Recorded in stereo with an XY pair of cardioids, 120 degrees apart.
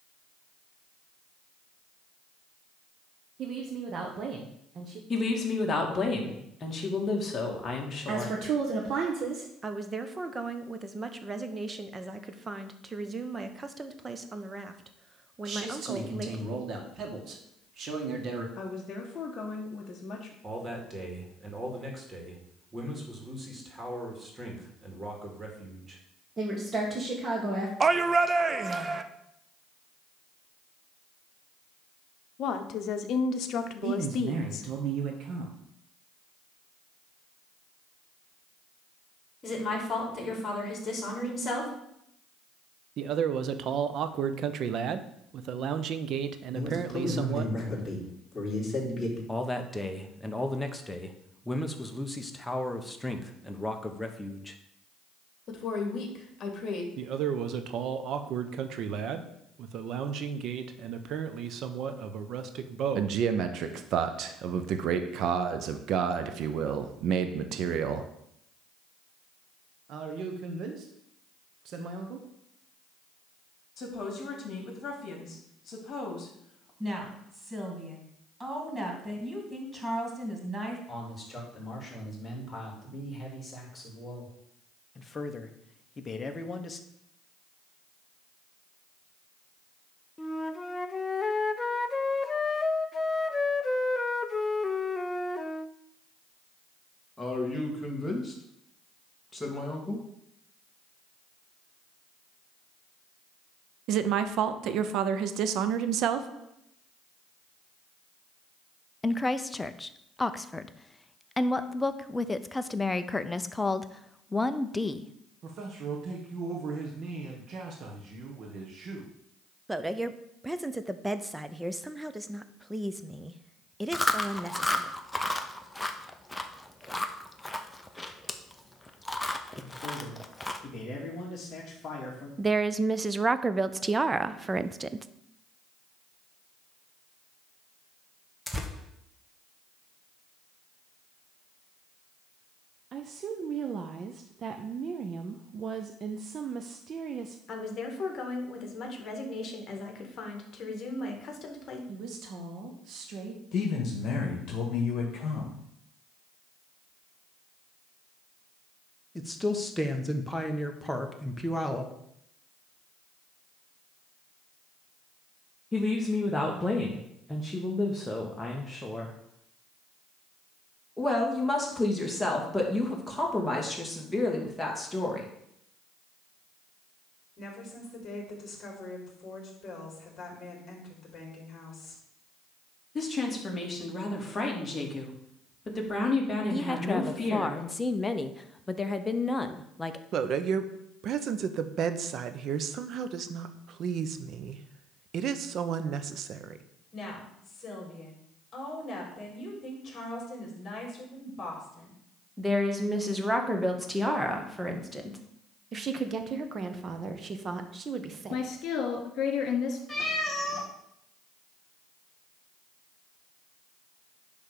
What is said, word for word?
He leaves me without blame, and she will live so, I am As for sure. tools and appliances, I was therefore going with as much resignation as I could find to resume my accustomed place on the raft, when my Schists may uncle, late contain rolled out pebbles, showing their der- I was therefore going with as much All that day, and all the next day, Wemyss was Lucy's tower of strength and rock of refuge. They were to start to Chicago after. Are you ready? what is as indestructible as Thebes Mary these. told me you had come. Is it my fault that your father has dishonored himself? The other was a tall, awkward country lad, with a lounging gait and He was a apparently polyglot somewhat... in Rugby, for he is said to be a All that day, and all the next day, Wemyss was Lucy's tower of strength and rock of refuge. But for a week, I prayed. The other was a tall, awkward country lad, with a lounging gait and apparently somewhat of a rustic bow. A geometric thought of the great cause of God, if you will, made material. Are you convinced? Said my uncle. Suppose you were to meet with ruffians. Suppose. Now, Sylvian, own up that you think Charleston is nice. On this truck, the marshal and his men piled three heavy sacks of wool. And further, he bade everyone to... St- Are you convinced? Said my uncle. Is it my fault that your father has dishonored himself? In Christ Church, Oxford, and what the book with its customary curtness called one D. Professor will take you over his knee and chastise you with his shoe. Clodagh, your presence at the bedside here somehow does not please me. It is so unnecessary. He made everyone to snatch fire from... There is Missus Rockerbilt's tiara, for instance. I soon realized that Miriam was in some mysterious... I was therefore going with as much resignation as I could find to resume my accustomed place. He was tall, straight... Stevens Mary told me you had come. It still stands in Pioneer Park in Puyallup. He leaves me without blame, and she will live so, I am sure. Well, you must please yourself, but you have compromised her severely with that story. Never since the day of the discovery of the forged bills had that man entered the banking house. This transformation rather frightened Jegu, but the Brownie Bannon He had, had traveled no fear. far and seen many, but there had been none, like... Clodagh, your presence at the bedside here somehow does not please me. It is so unnecessary. Now, Sylvian, own up that you think Charleston is nicer than Boston. There is Missus Rockerbilt's tiara, for instance. If she could get to her grandfather, she thought she would be safe. My skill, greater in this...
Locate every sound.
3.4 s a woman speaking: 50° right, 1.3 m
5.1 s a woman speaking: 30° left, 2 m
8.1 s a woman speaking: 65° right, 1.5 m
9.6 s a woman speaking: 25° right, 1.0 m
15.4 s a man speaking: 55° right, 2 m
18.6 s a woman speaking: 40° left, 1.3 m
20.4 s a man speaking: 25° right, 2.5 m
26.4 s a woman speaking: 20° right, 1.9 m
27.8 s a shout: 25° right, 0.7 m
32.4 s a woman speaking: 60° left, 1.0 m
33.8 s a man speaking: 60° right, 1.3 m
39.4 s a woman speaking: 40° left, 3.5 m
43.0 s a man speaking: 60° right, 0.8 m
46.5 s a man speaking: 20° left, 4 m
49.3 s a man speaking: 5° left, 1.2 m
55.5 s a woman speaking: 50° left, 2.5 m
57.0 s a man speaking: 65° right, 1.1 m
63.0 s a man speaking: 65° right, 0.8 m
69.9 s a man speaking: 60° right, 1.3 m
73.8 s a woman speaking: 50° left, 3.5 m
76.8 s a woman speaking: 15° right, 2.5 m
80.9 s a man speaking: 10° left, 3.5 m
85.0 s a man speaking: 25° left, 1.1 m
90.2 s a flute: 20° left, 0.6 m
97.2 s a man speaking: 10° left, 2.5 m
103.9 s a woman speaking: 70° right, 0.8 m
109.0 s a woman speaking: 10° left, 0.6 m
115.4 s a man speaking: 55° right, 1.5 m
119.7 s a woman speaking: 5° right, 0.7 m
123.9 s chewing: 10° left, 0.8 m
129.6 s a man speaking: 35° left, 2.5 m
132.4 s a woman speaking: 20° right, 0.6 m
138.5 s tearing paper: 5° right, 1.6 m
142.9 s a woman speaking: 45° right, 0.7 m
147.5 s a woman speaking: 50° left, 1.9 m
151.9 s a woman speaking: 65° right, 2.0 m
153.5 s a man speaking: 60° left, 1.7 m
159.2 s a woman speaking: 5° left, 1.3 m
165.7 s a woman speaking: 10° left, 1.3 m
171.0 s a woman speaking: 5° left, 2.5 m
177.4 s a woman speaking: 40° left, 4 m
182.9 s a woman speaking: 25° left, 2.5 m
186.5 s a woman speaking: 15° left, 0.9 m
190.1 s a woman speaking: 60° right, 0.8 m
196.9 s a woman speaking: 40° left, 4 m
202.4 s a woman speaking: 5° right, 1.5 m
205.7 s a woman speaking: 40° right, 1.2 m
208.3 s a woman speaking: 65° left, 2.5 m
209.9 s a cat meowing: 10° left, 3 m